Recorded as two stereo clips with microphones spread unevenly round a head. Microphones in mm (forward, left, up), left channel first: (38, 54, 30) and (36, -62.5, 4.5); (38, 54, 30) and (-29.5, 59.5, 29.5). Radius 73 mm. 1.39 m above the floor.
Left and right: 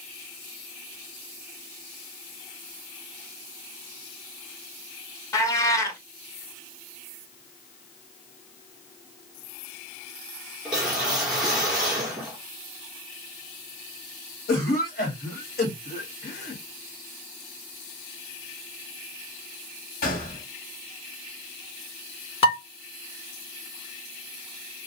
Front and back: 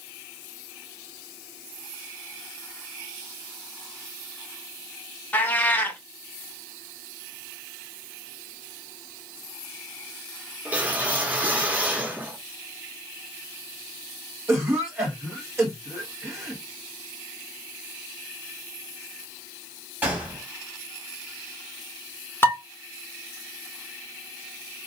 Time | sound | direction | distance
5.3 | a cat meowing | 50° left | 0.8 m
10.7 | a whoosh | 155° left | 1.0 m
14.5 | a cough | 110° left | 2.0 m
20.0 | a gunshot | 110° left | 3 m
22.4 | dishes clattering | 55° left | 2.5 m